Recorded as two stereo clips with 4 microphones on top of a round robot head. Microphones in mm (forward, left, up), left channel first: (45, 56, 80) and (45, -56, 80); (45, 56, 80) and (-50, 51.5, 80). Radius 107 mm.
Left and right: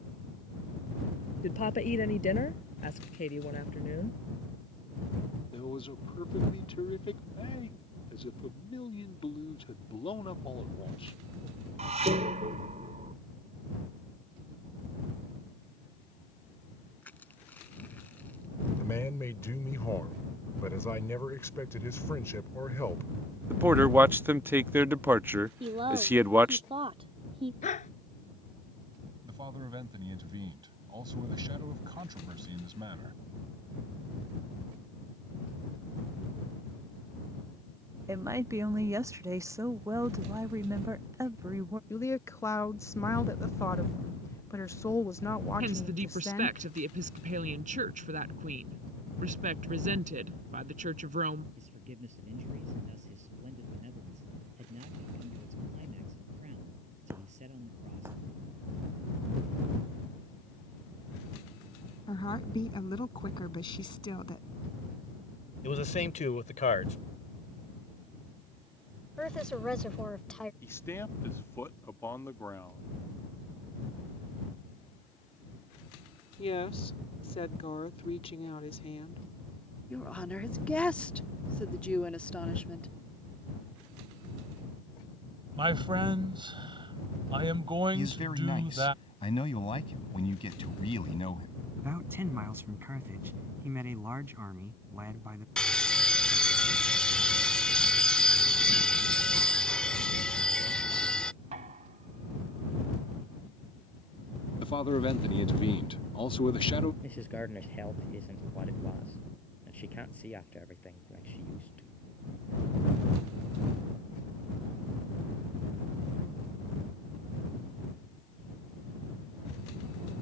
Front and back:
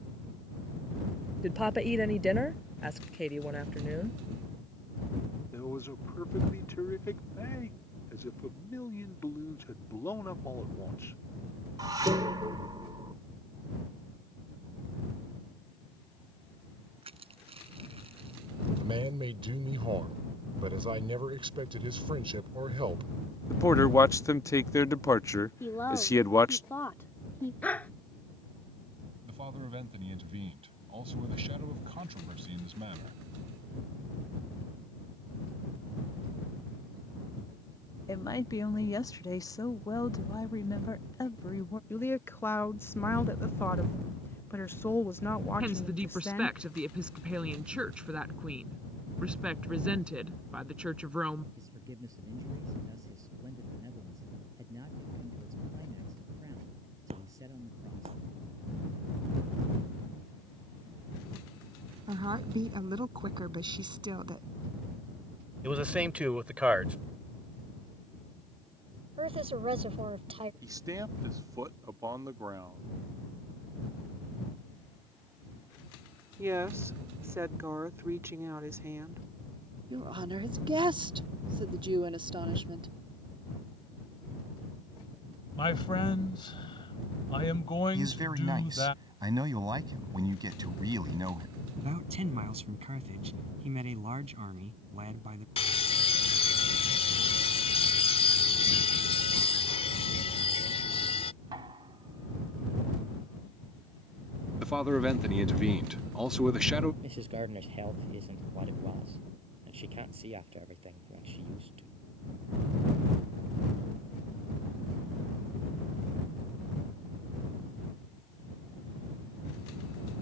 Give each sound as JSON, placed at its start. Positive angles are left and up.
{"t": 1.4, "sound": "a woman speaking", "azimuth_deg": 95}
{"t": 5.5, "sound": "a man speaking", "azimuth_deg": 60}
{"t": 11.8, "sound": "dishes clattering", "azimuth_deg": -120}
{"t": 17.0, "sound": "crushing", "azimuth_deg": 170}
{"t": 18.8, "sound": "a man speaking", "azimuth_deg": 160}
{"t": 23.5, "sound": "a man speaking", "azimuth_deg": -30}
{"t": 25.6, "sound": "a woman speaking", "azimuth_deg": -65}
{"t": 27.6, "sound": "a dog barking", "azimuth_deg": 75}
{"t": 29.2, "sound": "a man speaking", "azimuth_deg": -145}
{"t": 38.1, "sound": "a woman speaking", "azimuth_deg": -35}
{"t": 41.9, "sound": "a woman speaking", "azimuth_deg": 45}
{"t": 45.6, "sound": "a woman speaking", "azimuth_deg": -95}
{"t": 51.6, "sound": "a man speaking", "azimuth_deg": -115}
{"t": 57.1, "sound": "an explosion", "azimuth_deg": -165}
{"t": 62.1, "sound": "a woman speaking", "azimuth_deg": 145}
{"t": 65.6, "sound": "a man speaking", "azimuth_deg": 105}
{"t": 69.2, "sound": "a woman speaking", "azimuth_deg": 175}
{"t": 70.6, "sound": "a man speaking", "azimuth_deg": 150}
{"t": 76.4, "sound": "a woman speaking", "azimuth_deg": 120}
{"t": 79.9, "sound": "a woman speaking", "azimuth_deg": 170}
{"t": 85.6, "sound": "a man speaking", "azimuth_deg": -45}
{"t": 87.9, "sound": "a man speaking", "azimuth_deg": 140}
{"t": 91.8, "sound": "a man speaking", "azimuth_deg": -165}
{"t": 95.6, "sound": "a bell", "azimuth_deg": 10}
{"t": 101.4, "sound": "knocking", "azimuth_deg": -125}
{"t": 104.6, "sound": "a man speaking", "azimuth_deg": 100}
{"t": 107.0, "sound": "a man speaking", "azimuth_deg": 170}